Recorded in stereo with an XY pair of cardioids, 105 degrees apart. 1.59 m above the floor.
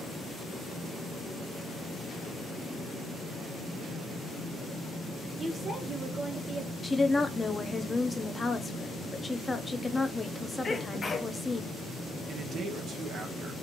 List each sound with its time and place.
5.4 s a woman speaking: 35° right, 1.2 m
6.8 s a woman speaking: 15° left, 0.9 m
10.6 s a sneeze: 30° left, 0.9 m
12.3 s a man speaking: 60° right, 1.0 m